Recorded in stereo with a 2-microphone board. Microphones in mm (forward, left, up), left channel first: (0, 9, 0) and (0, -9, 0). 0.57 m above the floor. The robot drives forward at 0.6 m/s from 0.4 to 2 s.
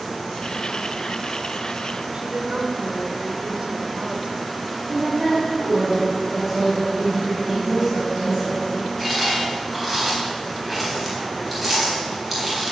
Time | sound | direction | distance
2.1 | a woman speaking | 60° right (ahead or behind) | 2 m
4.9 | a woman speaking | 10° right (ahead or behind) | 4 m
7.5 | a woman speaking | 25° left (ahead or behind) | 3 m
9.0 | chewing | 5° left (ahead or behind) | 4 m